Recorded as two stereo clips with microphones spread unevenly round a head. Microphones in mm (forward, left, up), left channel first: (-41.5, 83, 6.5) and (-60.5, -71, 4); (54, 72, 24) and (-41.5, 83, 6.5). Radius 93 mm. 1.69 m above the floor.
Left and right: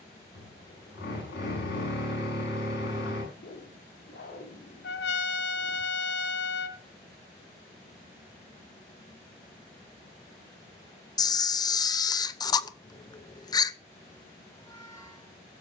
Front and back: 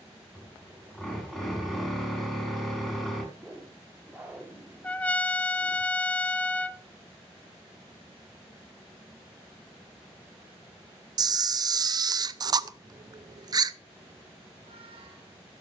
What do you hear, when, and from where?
0.3 s a drill: 80° left, 7 m
3.3 s a whoosh: 95° left, 3 m
4.8 s a trumpet: 70° left, 0.9 m
11.2 s a camera shutter: 135° left, 0.6 m
14.5 s a squeak: 155° left, 3 m